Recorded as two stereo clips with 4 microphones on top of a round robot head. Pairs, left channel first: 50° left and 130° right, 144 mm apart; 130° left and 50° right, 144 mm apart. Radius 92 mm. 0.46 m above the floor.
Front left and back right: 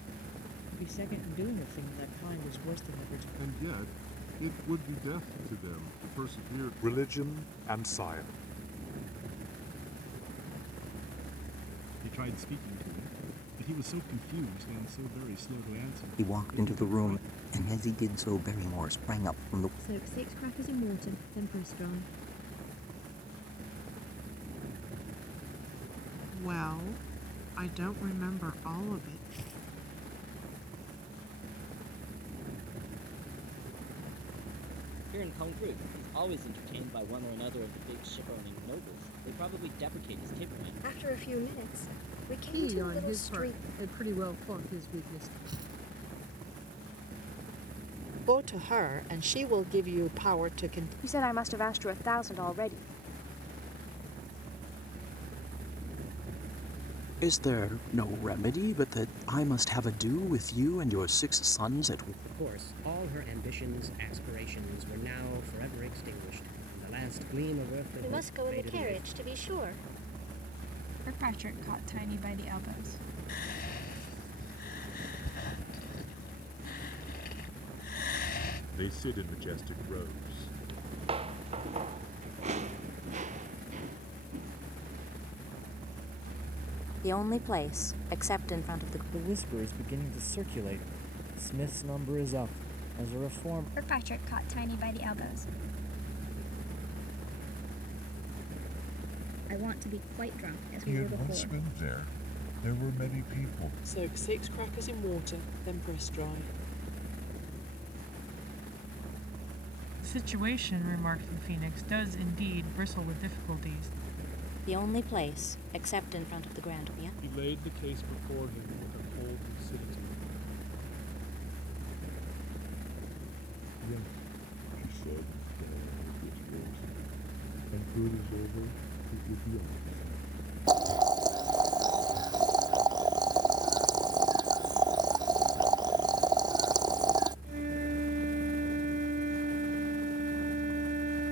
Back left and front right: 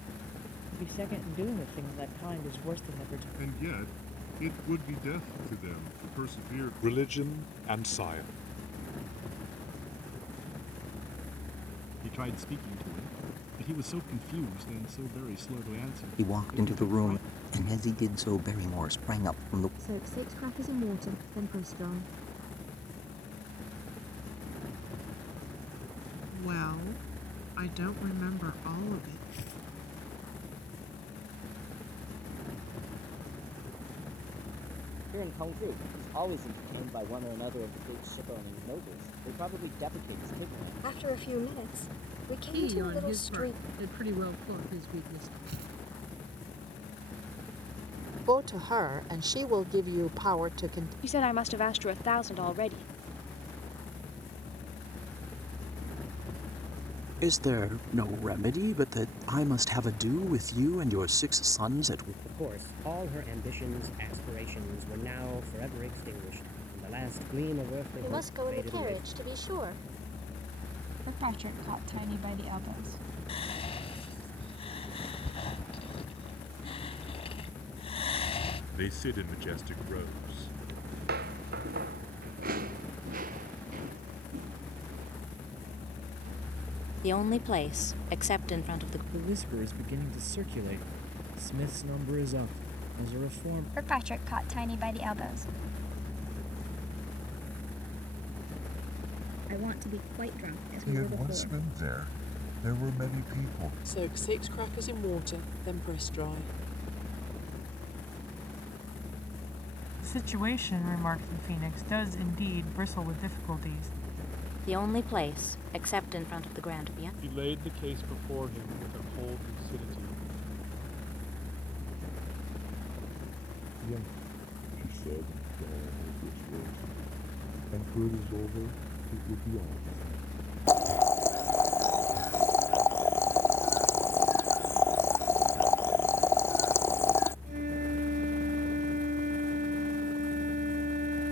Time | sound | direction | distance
0.7 | a woman speaking | 50° left | ?
3.4 | a man speaking | 165° left | ?
6.8 | a man speaking | 115° left | ?
12.0 | a man speaking | 135° right | ?
16.2 | a man speaking | 95° left | ?
19.8 | a woman speaking | 20° left | ?
26.3 | a woman speaking | 140° left | ?
29.3 | tearing paper | 140° left | ?
35.1 | a man speaking | 120° right | ?
40.8 | a woman speaking | 75° left | ?
42.5 | a woman speaking | 60° right | ?
45.5 | tearing paper | 65° right | ?
48.3 | a woman speaking | 110° right | ?
51.0 | a woman speaking | 115° left | ?
57.2 | a woman speaking | straight ahead | ?
62.2 | a man speaking | 125° right | ?
68.0 | a woman speaking | 110° right | ?
71.1 | a woman speaking | 105° right | ?
73.3 | whispering | 80° left | ?
78.7 | a man speaking | 115° left | ?
80.7 | footsteps | 70° right | ?
87.0 | a woman speaking | 115° left | ?
89.1 | a man speaking | 55° right | ?
93.8 | a woman speaking | 35° left | ?
99.5 | a woman speaking | 95° right | ?
100.9 | a man speaking | 15° left | ?
103.8 | a woman speaking | 85° left | ?
110.0 | a woman speaking | 155° right | ?
114.7 | a woman speaking | 55° left | ?
117.2 | a man speaking | 30° left | ?
123.8 | a man speaking | 55° left | ?
130.7 | boiling | 165° right | ?
137.4 | a flute | 90° right | ?